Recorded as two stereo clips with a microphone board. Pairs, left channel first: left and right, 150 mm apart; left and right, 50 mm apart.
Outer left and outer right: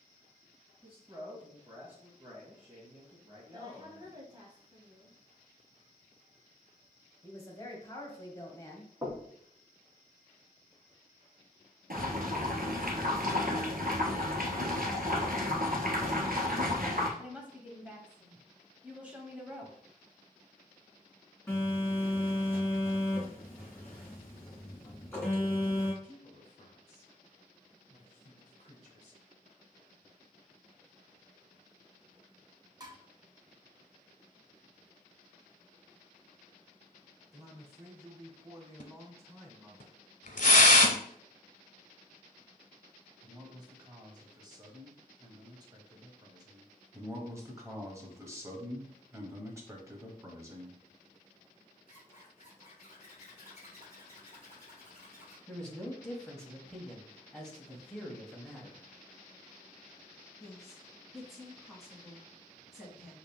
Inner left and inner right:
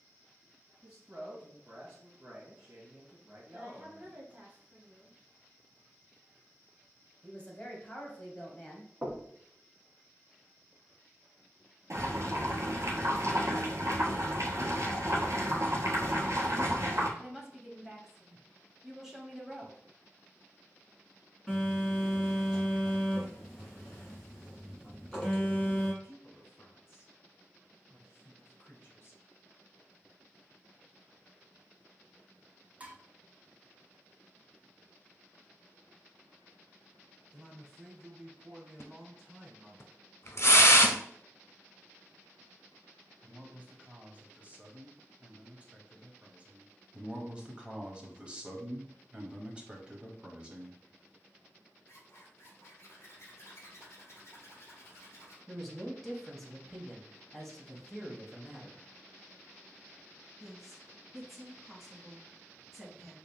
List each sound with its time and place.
0.8 s a man speaking: 10° right (ahead or behind), 1.6 m
3.5 s a woman speaking: 25° right (ahead or behind), 1.0 m
7.2 s a woman speaking: 20° left (ahead or behind), 1.3 m
9.0 s knocking: 25° right (ahead or behind), 1.0 m
11.9 s boiling: 70° right (ahead or behind), 1.3 m
17.2 s a woman speaking: 10° right (ahead or behind), 1.1 m
21.5 s a phone buzzing: 10° left (ahead or behind), 2 m
26.0 s a woman speaking: 45° left (ahead or behind), 1.7 m
32.8 s dishes clattering: 25° right (ahead or behind), 1.0 m
37.3 s a man speaking: 20° right (ahead or behind), 1.7 m
38.8 s a splash: 55° left (ahead or behind), 0.8 m
43.2 s a man speaking: 25° right (ahead or behind), 1.0 m
46.9 s a man speaking: 20° right (ahead or behind), 1.1 m
51.9 s a zipper: 50° left (ahead or behind), 1.5 m
55.5 s a man speaking: 5° left (ahead or behind), 1.3 m
60.4 s a woman speaking: centre (ahead or behind), 1.9 m